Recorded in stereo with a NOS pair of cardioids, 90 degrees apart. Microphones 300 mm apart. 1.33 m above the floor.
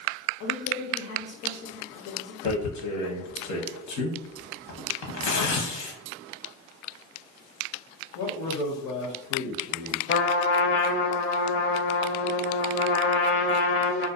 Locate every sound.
0.4 s a woman speaking: 70° left, 0.7 m
2.4 s tearing paper: 60° left, 0.8 m
8.2 s a man speaking: 60° left, 0.7 m
10.1 s a trumpet: 40° left, 0.6 m